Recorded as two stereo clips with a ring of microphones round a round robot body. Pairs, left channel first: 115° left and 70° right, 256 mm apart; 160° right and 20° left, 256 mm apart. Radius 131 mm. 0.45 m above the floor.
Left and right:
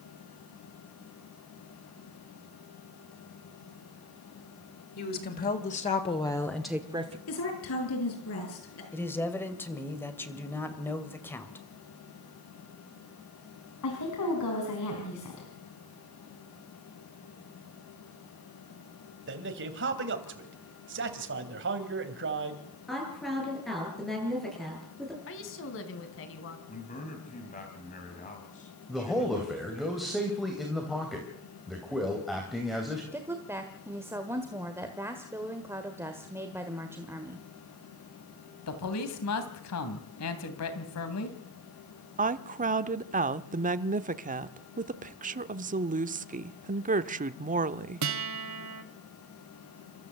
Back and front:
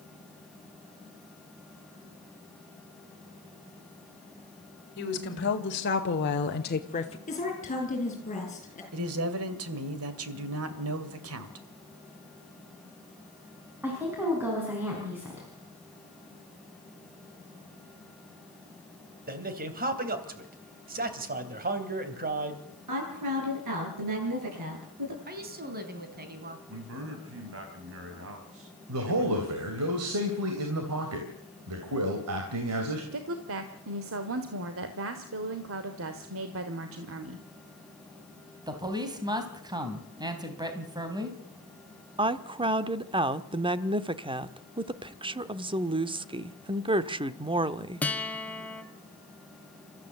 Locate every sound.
5.0 s a woman speaking: 160° left, 3 m; by 7.2 s 105° right, 1.3 m
7.3 s a woman speaking: 140° left, 7.5 m
8.9 s a man speaking: 30° left, 2.5 m
13.8 s a woman speaking: 105° left, 5.5 m
19.3 s a man speaking: 30° right, 3 m
22.9 s a woman speaking: 25° left, 9 m
25.3 s a woman speaking: 75° left, 3.5 m
26.7 s a man speaking: 55° left, 4 m
28.9 s a man speaking: 20° left, 3 m
33.1 s a woman speaking: 10° left, 1.5 m
38.7 s a man speaking: 95° left, 2.5 m
42.2 s a woman speaking: 35° right, 0.9 m
48.0 s a guitar: 75° right, 1.7 m